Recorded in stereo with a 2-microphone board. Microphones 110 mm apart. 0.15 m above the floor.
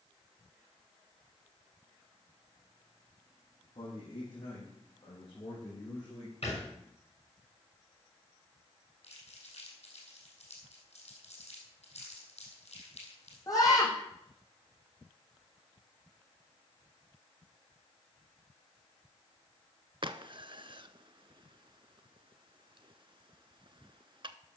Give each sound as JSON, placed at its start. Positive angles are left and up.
{"t": 3.8, "sound": "a man speaking", "side_deg": 60, "distance_m": 4.5}
{"t": 6.4, "sound": "a thud", "side_deg": 65, "distance_m": 6.5}
{"t": 9.0, "sound": "crumpling", "side_deg": 75, "distance_m": 4.0}
{"t": 13.5, "sound": "a scream", "side_deg": 30, "distance_m": 5.0}
{"t": 20.0, "sound": "a crack", "side_deg": -50, "distance_m": 0.5}